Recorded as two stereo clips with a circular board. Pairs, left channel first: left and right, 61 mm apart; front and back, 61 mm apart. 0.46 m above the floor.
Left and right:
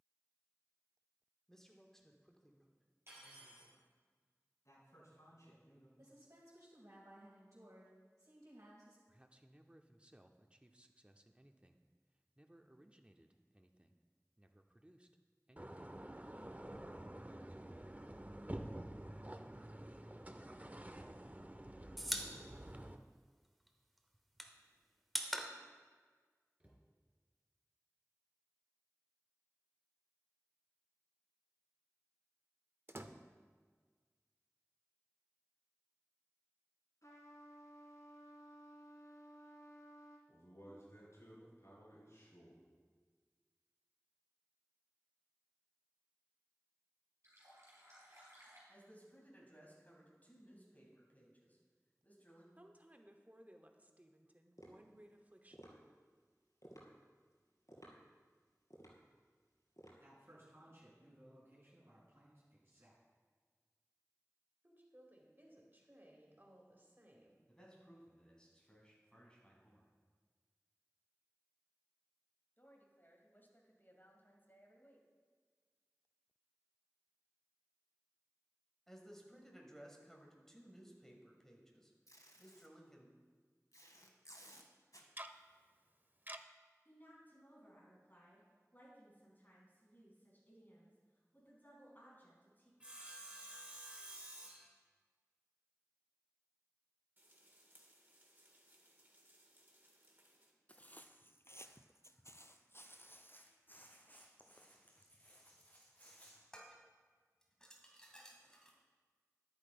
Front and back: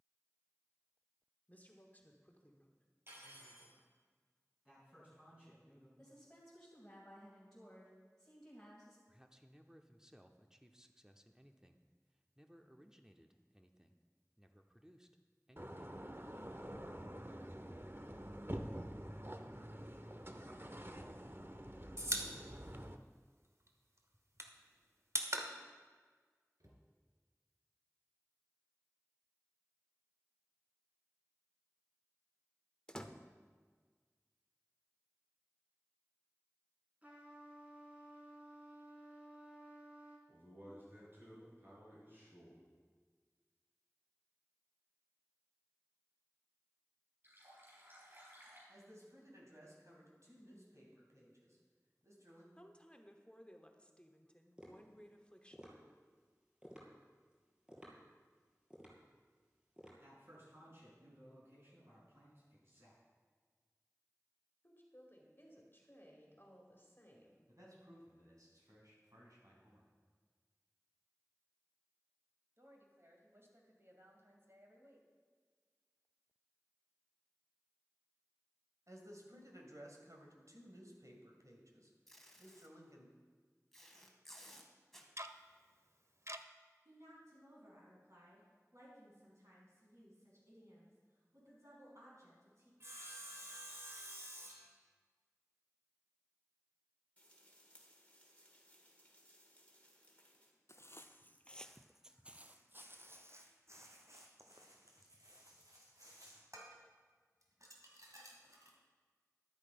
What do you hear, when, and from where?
1.5 s a man speaking: 15° left, 1.4 m
3.1 s cutlery clinking: 135° right, 5.5 m
4.7 s a man speaking: 105° left, 3.5 m
6.0 s a woman speaking: 80° right, 3 m
9.1 s a man speaking: 120° right, 0.7 m
15.6 s a door slam: 145° right, 0.6 m
22.0 s a pop: straight behind, 1.1 m
26.6 s a cupboard door: 160° right, 2.5 m
32.9 s a door slam: 70° right, 0.7 m
37.0 s a trumpet: 115° left, 2.5 m
40.3 s a man speaking: 125° left, 6 m
47.2 s a running tap: 130° right, 5.5 m
48.7 s a man speaking: 150° left, 3.5 m
52.6 s a woman speaking: 55° right, 1.0 m
54.6 s tapping: 105° left, 2.5 m
60.0 s a man speaking: 135° right, 5 m
64.6 s a woman speaking: 45° right, 2.5 m
67.5 s a man speaking: 165° left, 3.5 m
72.6 s a woman speaking: 140° left, 2 m
78.9 s a man speaking: 175° left, 2 m
82.1 s tape being pulled: 80° left, 1.4 m
85.2 s ticking: 145° right, 0.5 m
86.8 s a woman speaking: 145° left, 5 m
92.8 s sawing: 155° right, 2 m
97.2 s frying: 55° right, 1.9 m
100.7 s footsteps: 25° left, 0.9 m; by 106.4 s 155° left, 3 m
106.5 s dishes clattering: 170° left, 2 m